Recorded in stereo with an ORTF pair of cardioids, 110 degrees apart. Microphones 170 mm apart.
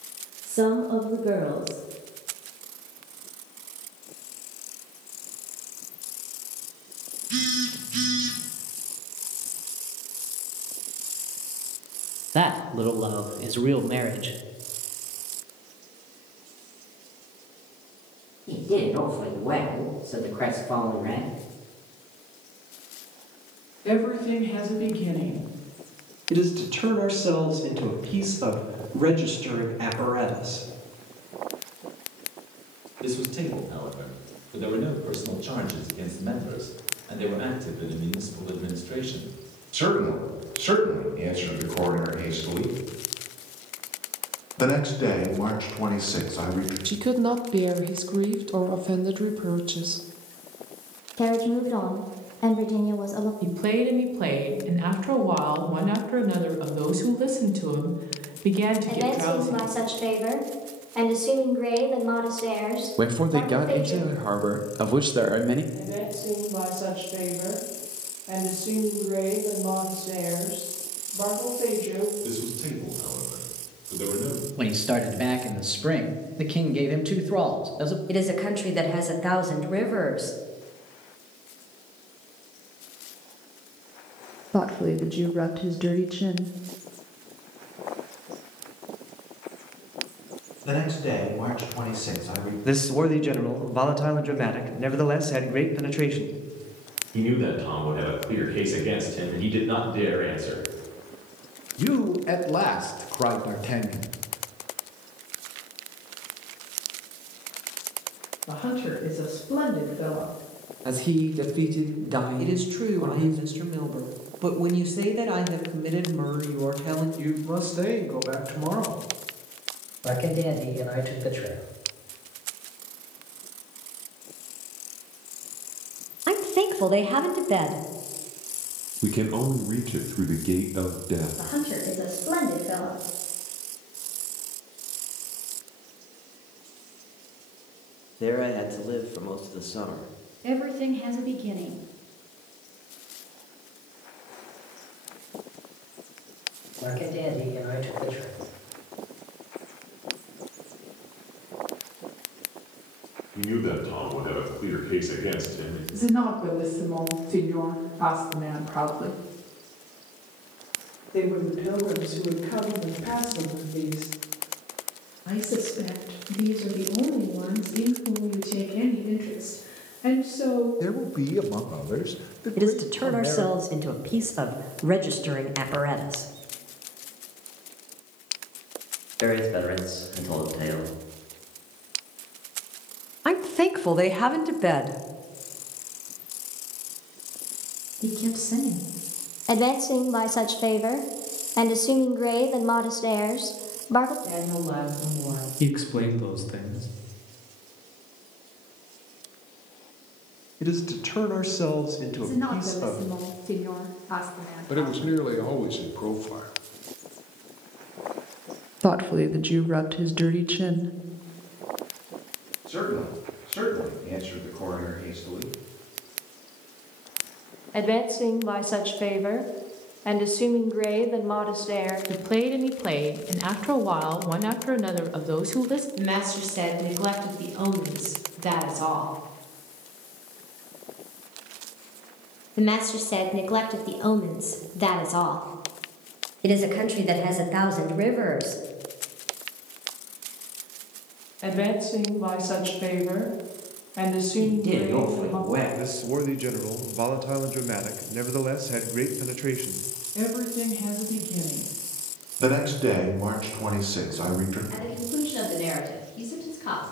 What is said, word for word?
Some of the girls. That, little love, is real marriage. You did it awfully well, said the crestfallen Red. Everything has a beginning. It is to turn ourselves into a piece of registering apparatus. This was tabled, however, but there were no personal charges against the members, and they were active in the municipal administration. Certainly, certainly, answered the coroner hastily. The next day, March twenty-sixth, I returned. She could not bear his grieved or offended reproaches. Carriage moved on, and Virginia was alone. He played and he played, and after a while, one after another of those who listened to him began to get drowsy. By such favor, and assuming grave and modest airs. Wherefore they got into the harbour, of which there are many. Advancing by such favor, and assuming grave and modest airs, Barkilphedro. This was tabled, however, but there were no. When he started back in the spring, the king gave him two thralls as a. It is a country that has a thousand rivers. Thoughtfully, the Jew rubbed his dirty chin. The next day, March twenty-sixth, I read. This worthy general, volatile and dramatic, nevertheless had great penetration. He knew that Tom would have a clear case against him, and he did not dare answer. You at last, cried D'Artagnan. The hunter is a splendid fellow. As he, defeated, died. It is true, I am Mister Milburn. But when you say that I have committed murder, you are telling... You must stay and go back tomorrow. Like a dandy, and I took the trail. I'm thankful they haven't a bed. We can only reach it through the gate of death. The hunter is a splendid fellow. There I had to live for most of the summer. Everything has a beginning. Like a dandy, and I took the trail. He knew that Tom would have a clear case against him. C'est not bellissimo, signor, asked the man proudly. They were the pilgrims who had come and passed them with these. I suspect these are the only ones in whom you take any interest. And so... There will be, among others... The it is to turn ourselves into a piece of registering apparatus. Various veterans and told a tale. I'm thankful they haven't a bed. He kept singing. Advancing by such favor, and assuming grave and modest airs, Barkilphedro... Daniel laughed no more. He explained those things. It is to turn ourselves into it's a piece of... Signor, asked the man. But it was nearly always in profile. Thoughtfully, the Jew rubbed his dirty chin. Certainly, certainly, answered the coroner hastily. Advancing by such favor, and assuming grave and modest air. He played and he played, and after a while, one after another of those who listened, the master said, neglected the omens, that is all. The master said, neglected the omens, that is all. It is a country that has a thousand rivers. Advancing by such favor, and assuming... He did awfully well. This worthy general, volatile and dramatic, nevertheless had great penetration. Everything has a beginning. The next day, March twenty-sixth, I returned... At the conclusion of the narrative, he sipped his coffee.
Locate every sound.
0.5 s a woman speaking: 55° right, 0.8 m
7.3 s a phone buzzing: 60° right, 1.2 m
12.3 s a man speaking: 50° right, 0.7 m
18.5 s a man speaking: 15° left, 3 m
23.9 s a woman speaking: 40° left, 3.5 m
26.3 s a man speaking: 40° right, 2 m
33.0 s a man speaking: 45° right, 4 m
39.7 s a man speaking: 60° right, 3.5 m
44.6 s a man speaking: 30° left, 1.8 m
46.9 s a woman speaking: 35° right, 0.7 m
51.2 s a woman speaking: 20° left, 0.8 m
53.4 s a woman speaking: 70° right, 1.2 m
58.9 s a woman speaking: 5° right, 3 m
63.0 s a man speaking: 30° right, 0.8 m
65.7 s a woman speaking: 40° right, 2 m
72.2 s a man speaking: 40° right, 4 m
74.6 s a man speaking: 5° right, 1.4 m
78.1 s a woman speaking: straight ahead, 1.7 m
84.5 s a woman speaking: straight ahead, 0.5 m
90.7 s a man speaking: 40° left, 4 m
92.7 s a man speaking: 5° left, 1.1 m
97.1 s a man speaking: 60° right, 3 m
101.8 s a man speaking: 55° left, 0.8 m
108.5 s a woman speaking: 40° left, 1.9 m
110.8 s a man speaking: 30° right, 1.2 m
112.4 s a woman speaking: 35° right, 1.2 m
117.2 s a man speaking: 10° right, 1.8 m
120.0 s a man speaking: 15° left, 2 m
126.3 s a woman speaking: 40° right, 0.7 m
129.0 s a man speaking: 35° right, 0.6 m
131.4 s a woman speaking: 55° left, 1.6 m
138.2 s a man speaking: 35° left, 1.1 m
140.4 s a woman speaking: 50° right, 1.7 m
146.8 s a man speaking: 55° left, 2.5 m
153.3 s a man speaking: 30° left, 3 m
155.9 s a woman speaking: straight ahead, 3.5 m
161.1 s a woman speaking: 55° left, 3 m
165.3 s a woman speaking: 55° left, 1.3 m
170.8 s a man speaking: 25° left, 0.7 m
172.6 s a man speaking: 15° right, 1.0 m
179.2 s a man speaking: 60° left, 1.8 m
183.2 s a woman speaking: straight ahead, 0.7 m
188.0 s a woman speaking: 25° left, 2.5 m
189.5 s a woman speaking: 25° left, 0.6 m
194.2 s a woman speaking: 65° left, 3 m
195.6 s a man speaking: 60° left, 1.2 m
200.6 s a man speaking: 20° left, 1.1 m
202.2 s a woman speaking: 20° left, 1.4 m
204.7 s a man speaking: 35° left, 1.0 m
208.8 s a woman speaking: 10° right, 0.6 m
212.7 s a man speaking: 5° left, 2.5 m
217.7 s a woman speaking: 10° left, 1.0 m
222.1 s a woman speaking: 5° right, 0.9 m
226.0 s a woman speaking: 45° right, 1.4 m
232.6 s a woman speaking: 40° left, 0.8 m
236.4 s a woman speaking: 60° right, 1.1 m
241.4 s a woman speaking: 10° left, 1.8 m
244.4 s a man speaking: 60° right, 1.2 m
245.8 s a man speaking: 65° right, 0.6 m
250.2 s a woman speaking: 40° left, 2.0 m
252.4 s a man speaking: 35° right, 1.7 m
254.7 s a woman speaking: 60° left, 2.5 m